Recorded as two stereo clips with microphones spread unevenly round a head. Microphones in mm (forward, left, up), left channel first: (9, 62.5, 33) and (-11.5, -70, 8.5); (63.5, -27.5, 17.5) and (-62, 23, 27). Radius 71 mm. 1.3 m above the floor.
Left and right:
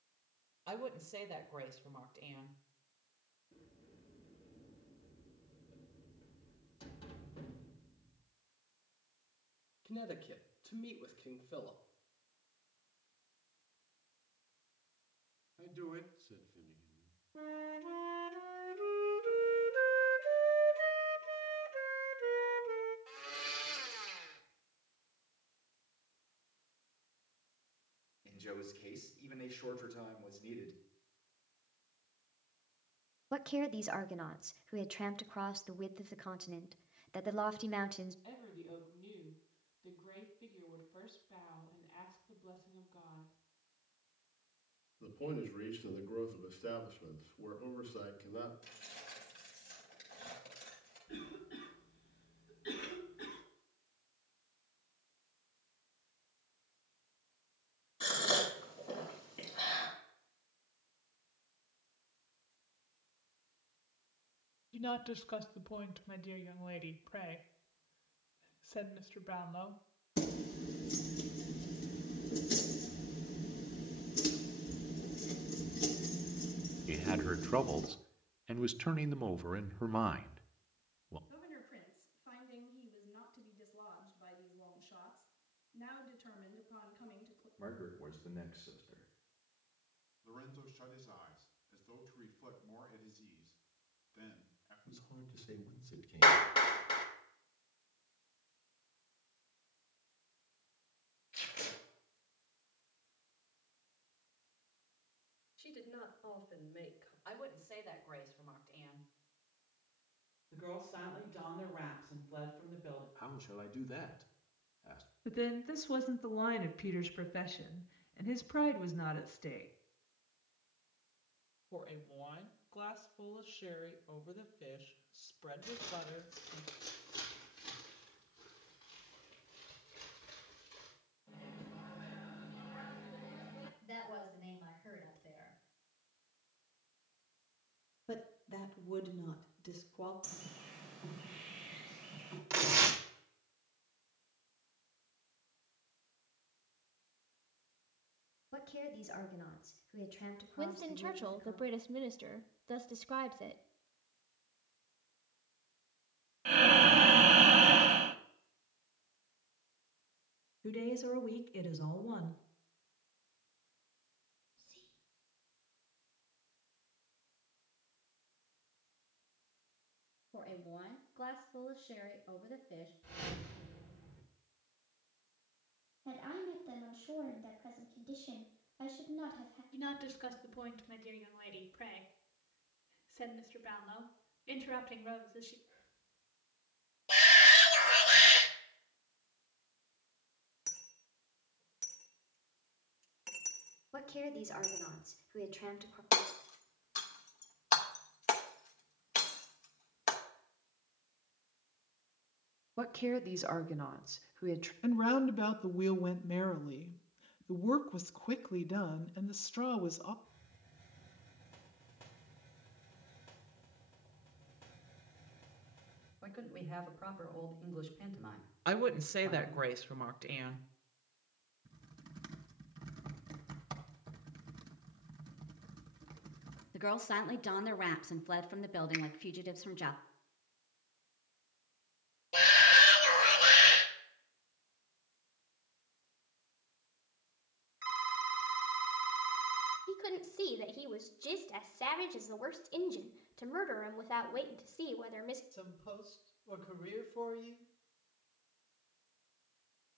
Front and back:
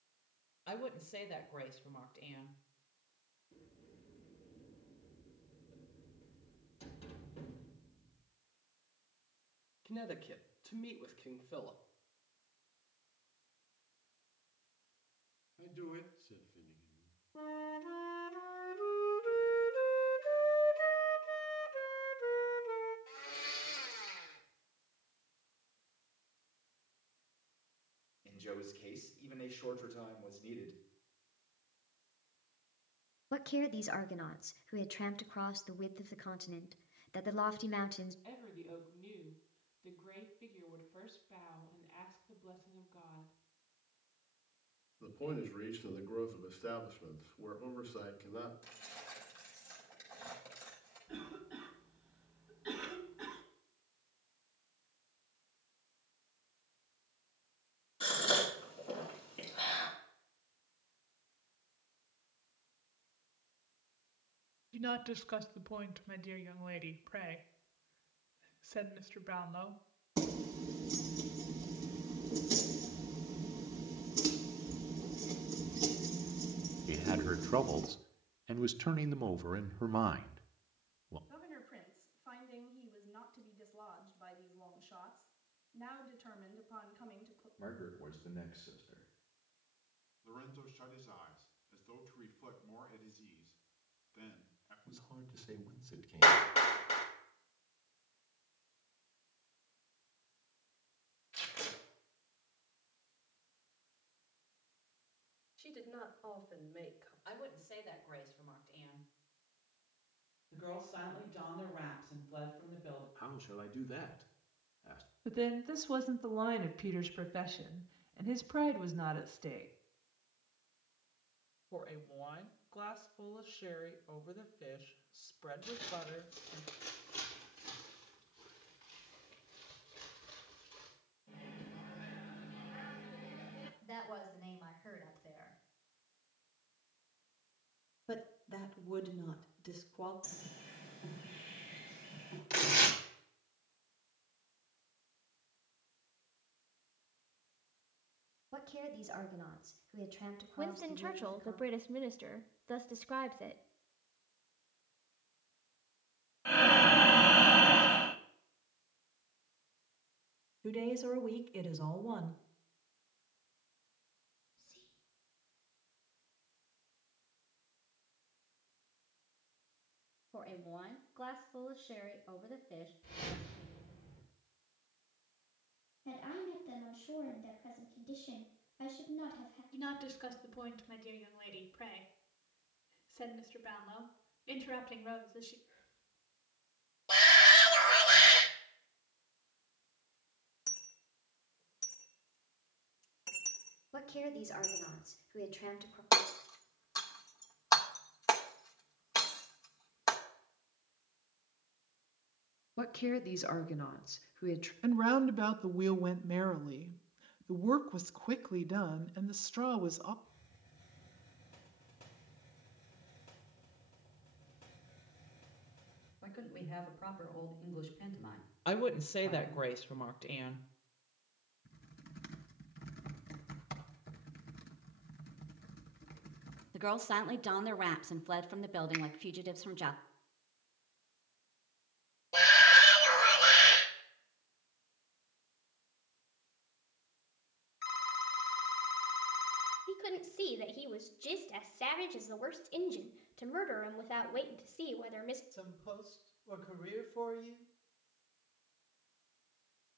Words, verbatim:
"I wouldn't say that, Grace," remarked Anne. Connecticut to meet with King Philip. "I do it," said Finnegan. In Joe's case, even a shorter time was needed. What cared these Argonauts, who had tramped across the width of the continent, that the lofty mountains... Ever the oak knew the gray figure would first bow and ask the blessing of God. The point is reached in the growth of establishments where oversight cannot... "Do not discuss the point, my dear young lady, pray," said Mister Brownlow. She had her troubles and was turning them over in her mind. Well, Governor Prince, finding he was not to be dislodged by these long shots, now determined upon coming to... Margaret was the next sister. Lorenzo shut his eyes, as though to reflect more at his ease. Then, after... It was hard to say whence it came. She did not often make... "I wouldn't say that, Grace," remarked Anne. The girls silently donned their wraps and fled from the building. "How shall I do that?" asked... But then this wasn't the line of Peter's profession, and his pride was not at stake. Pour a wine glass full of sherry over the fish, spread with butter, and... That was the name I heard up there. But that would not disqualify. What cared these Argonauts, who had tramped across... Winston Churchill, the British minister, thus describes it. Two days or a week, it is all one. See. Pour a wine glass full of sherry over the fish. Had I met them on shore in their present condition, I should not have had... "Do not discuss the point, my dear young lady, pray," said Mister Brownlow, interrupting Rose as she... What cared these Argonauts, who had tramped across... What cared these Argonauts, who had... Tra- and round about the wheel went merrily. The work was quickly done, and the straw was up. Why couldn't we have a proper old English pantomime? "I wouldn't say um, that, Grace," remarked Anne. The girls silently donned their wraps and fled from the building like fugitives from jail. He couldn't see that he was just as savage as the worst Injun to murder him without waiting to see whether Miss... Some post or career for you?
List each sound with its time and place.
0.7 s a woman speaking: 50° right, 2 m
3.5 s a sliding door: 25° left, 1.6 m
9.8 s a man speaking: 30° left, 2 m
15.6 s a man speaking: 40° right, 2.0 m
17.4 s a flute: 65° right, 0.7 m
23.1 s a blender: 15° right, 1.5 m
28.2 s a man speaking: 25° left, 2.5 m
33.3 s a woman speaking: 15° right, 0.5 m
38.2 s a woman speaking: 30° left, 4.5 m
45.0 s a man speaking: 45° left, 2 m
48.6 s keys jangling: 50° left, 6 m
51.1 s a cough: 65° left, 3 m
58.0 s a gasp: 30° left, 4 m
64.7 s a woman speaking: 130° left, 0.7 m
70.2 s keys jangling: 90° left, 1.4 m
76.9 s a man speaking: 160° right, 0.5 m
81.3 s a woman speaking: 60° left, 4 m
87.6 s a man speaking: 10° left, 1.5 m
90.2 s a man speaking: 25° left, 3.5 m
94.8 s a man speaking: 70° left, 2 m
96.2 s a clap: 25° left, 2 m
101.3 s tape being pulled: 50° left, 3.5 m
105.6 s a woman speaking: 65° left, 2.5 m
107.2 s a woman speaking: 5° left, 3 m
110.5 s a woman speaking: 10° left, 3 m
113.2 s a man speaking: 20° left, 2.5 m
115.2 s a woman speaking: 95° left, 1.1 m
121.7 s a woman speaking: 30° left, 1.2 m
125.6 s footsteps: 20° left, 1.8 m; by 130.9 s 30° left, 6.5 m
131.3 s a microwave: 15° left, 1.2 m
133.8 s a woman speaking: 45° left, 4 m
138.1 s a woman speaking: 35° left, 1.8 m
140.2 s a bird: 20° right, 3.5 m
142.5 s tearing paper: 20° right, 1.4 m
148.5 s a woman speaking: 95° left, 1.2 m
150.6 s a woman speaking: 125° right, 0.5 m
156.4 s breathing: 90° right, 0.7 m
160.6 s a woman speaking: 70° left, 1.5 m
164.6 s whispering: straight ahead, 1.0 m
170.3 s a woman speaking: 55° left, 1.1 m
173.0 s a whoosh: straight ahead, 4.5 m
176.1 s a woman speaking: 40° right, 3.5 m
179.7 s a woman speaking: 35° left, 2.5 m
185.7 s whispering: 35° right, 6.5 m
187.1 s a shout: 40° left, 1.2 m
190.7 s a dropped coin: 5° left, 1.0 m
193.9 s a woman speaking: 5° left, 2.5 m
196.1 s hammering: 45° left, 0.7 m
202.8 s a woman speaking: 30° right, 0.8 m
204.8 s a woman speaking: 120° left, 0.5 m
210.2 s a hiss: 5° left, 3.5 m
216.2 s a man speaking: 10° right, 2.5 m
218.7 s a woman speaking: 70° right, 0.6 m
221.7 s typing on a keyboard: 35° right, 0.7 m
226.7 s a woman speaking: 110° left, 0.6 m
228.9 s a finger snap: 60° left, 0.6 m
232.3 s a shout: 45° left, 1.0 m
237.8 s a phone ringing: 25° right, 1.9 m
239.9 s a woman speaking: 15° left, 1.3 m
245.5 s a man speaking: 25° left, 2.5 m